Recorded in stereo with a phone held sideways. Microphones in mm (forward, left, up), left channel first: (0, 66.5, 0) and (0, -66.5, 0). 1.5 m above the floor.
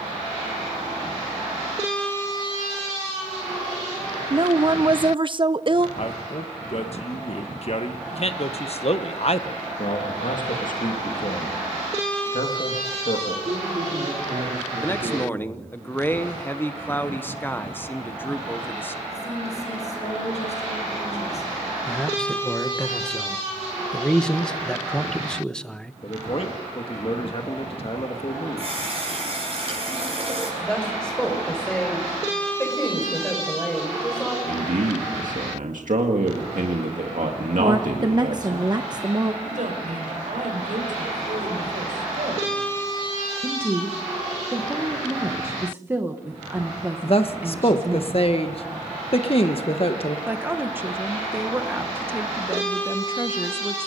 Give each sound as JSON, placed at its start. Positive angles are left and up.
{"t": 4.3, "sound": "a woman speaking", "side_deg": -40, "distance_m": 0.7}
{"t": 6.0, "sound": "a woman speaking", "side_deg": 50, "distance_m": 1.4}
{"t": 8.1, "sound": "a man speaking", "side_deg": 50, "distance_m": 1.0}
{"t": 9.8, "sound": "a man speaking", "side_deg": 90, "distance_m": 2.5}
{"t": 13.4, "sound": "a man speaking", "side_deg": -45, "distance_m": 3.5}
{"t": 14.8, "sound": "a man speaking", "side_deg": 15, "distance_m": 1.2}
{"t": 19.1, "sound": "a woman speaking", "side_deg": 60, "distance_m": 6.5}
{"t": 21.9, "sound": "a man speaking", "side_deg": 5, "distance_m": 1.1}
{"t": 26.0, "sound": "a man speaking", "side_deg": 45, "distance_m": 2.0}
{"t": 28.6, "sound": "a running tap", "side_deg": -50, "distance_m": 7.5}
{"t": 30.6, "sound": "a woman speaking", "side_deg": 5, "distance_m": 5.5}
{"t": 34.5, "sound": "a man speaking", "side_deg": -75, "distance_m": 1.8}
{"t": 37.6, "sound": "a woman speaking", "side_deg": -30, "distance_m": 0.9}
{"t": 39.4, "sound": "a woman speaking", "side_deg": -80, "distance_m": 5.0}
{"t": 43.4, "sound": "a woman speaking", "side_deg": -15, "distance_m": 1.3}
{"t": 47.0, "sound": "a woman speaking", "side_deg": 45, "distance_m": 1.4}
{"t": 50.3, "sound": "a woman speaking", "side_deg": -15, "distance_m": 1.0}